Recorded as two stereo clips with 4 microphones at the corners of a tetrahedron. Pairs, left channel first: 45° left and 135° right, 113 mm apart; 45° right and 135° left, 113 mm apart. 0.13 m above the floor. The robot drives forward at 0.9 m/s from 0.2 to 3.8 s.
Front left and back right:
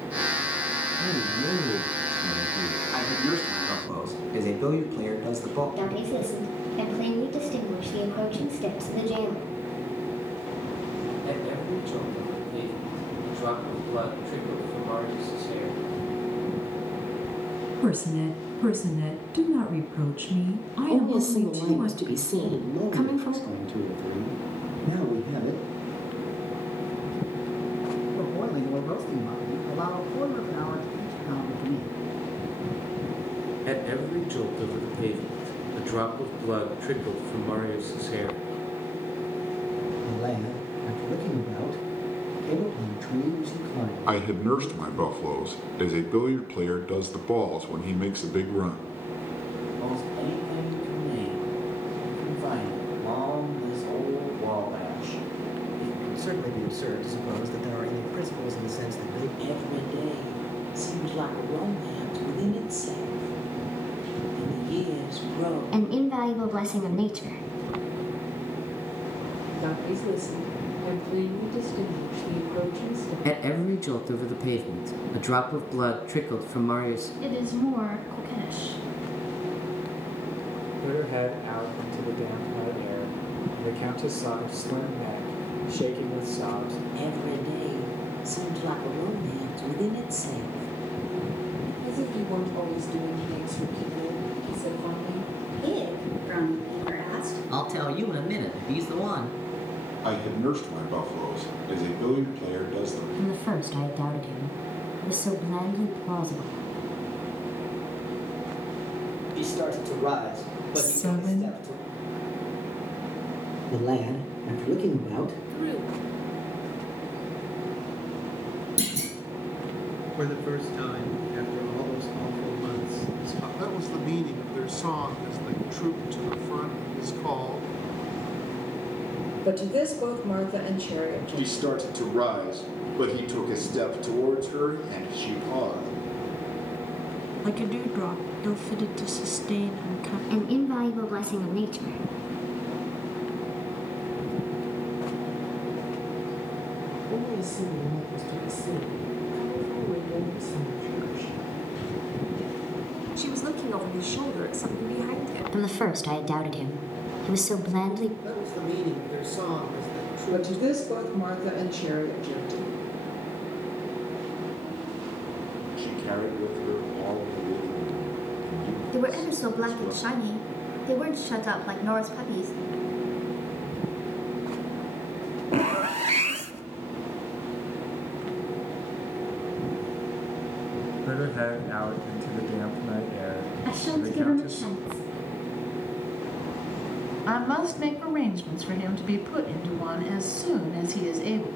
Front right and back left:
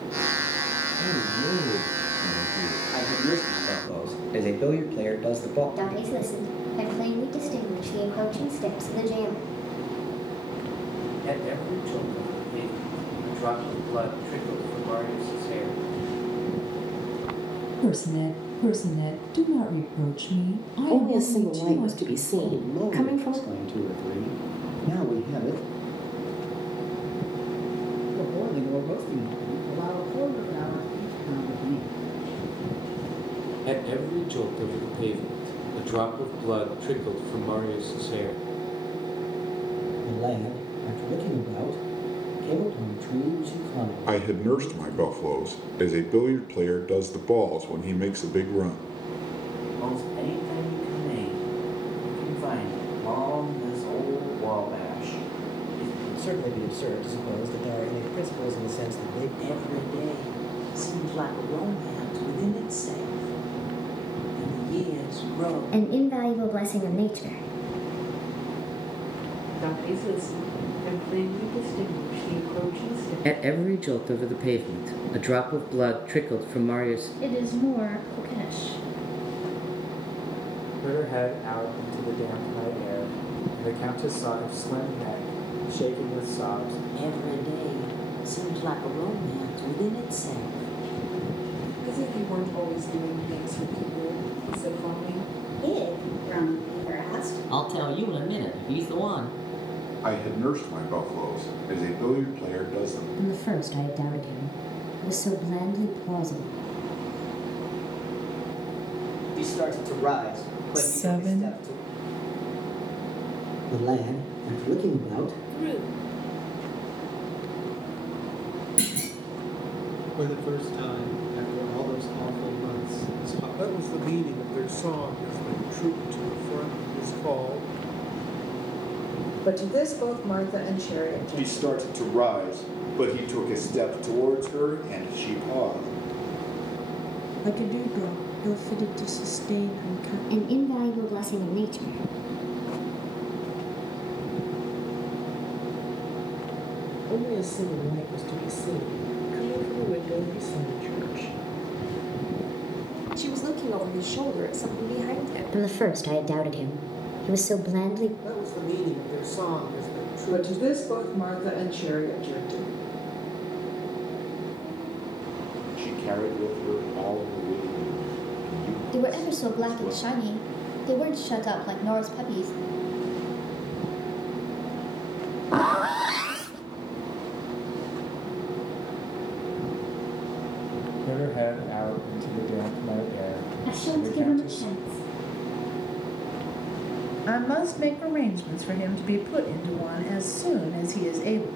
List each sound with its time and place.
1.0 s a man speaking: 40° right, 2.5 m; by 2.8 s 90° right, 1.9 m
2.9 s a man speaking: 55° right, 1.8 m; by 5.7 s 110° right, 1.7 m
5.8 s a woman speaking: 140° right, 4.5 m
11.2 s a man speaking: 155° right, 6.5 m
17.8 s a woman speaking: 70° right, 1.5 m
20.9 s a woman speaking: straight behind, 1.9 m
22.4 s a man speaking: 145° right, 2 m
28.2 s a man speaking: 100° left, 2.0 m
33.7 s a man speaking: 155° left, 2 m
40.0 s a man speaking: 125° left, 2.5 m
44.1 s a man speaking: 165° left, 1.2 m
49.8 s a man speaking: 135° right, 6 m
56.0 s a man speaking: 100° right, 1.9 m
59.4 s a woman speaking: 130° right, 4 m
65.7 s a woman speaking: 70° right, 1.0 m
69.6 s a woman speaking: 155° right, 6 m
73.2 s a man speaking: 70° left, 1.3 m
77.2 s a woman speaking: 95° right, 1.3 m
80.8 s a man speaking: 115° right, 3 m
87.0 s a woman speaking: 125° right, 3 m
91.8 s a woman speaking: 140° right, 6 m
95.6 s a woman speaking: 105° right, 2.5 m
97.5 s a man speaking: 75° right, 2 m
100.0 s a man speaking: 145° right, 4.5 m
103.2 s a woman speaking: 75° right, 1.7 m
109.4 s a man speaking: 130° right, 5 m
110.8 s a woman speaking: 105° left, 1.1 m
113.7 s a man speaking: 145° left, 3 m
115.5 s a woman speaking: 115° right, 1.8 m
118.8 s a clunk: 125° right, 4.5 m
120.2 s a man speaking: 150° left, 2 m
123.6 s a man speaking: 150° left, 1.1 m
129.4 s a woman speaking: 110° right, 3 m
131.4 s a man speaking: 165° right, 2.5 m
137.4 s a woman speaking: 50° right, 1.3 m
140.3 s a woman speaking: 65° right, 1.5 m
147.1 s a woman speaking: 130° right, 1.3 m
153.2 s a woman speaking: 170° left, 1.4 m
155.5 s a woman speaking: 140° left, 1.2 m
158.2 s a man speaking: 105° right, 2.5 m
160.3 s a woman speaking: 125° right, 2.5 m
165.8 s a man speaking: 155° right, 2.5 m
168.9 s a woman speaking: 80° right, 1.6 m
175.5 s a zipper: 140° right, 0.6 m
181.1 s a man speaking: 80° right, 1.4 m
183.7 s a woman speaking: 65° right, 1.8 m
187.3 s a woman speaking: 75° right, 1.2 m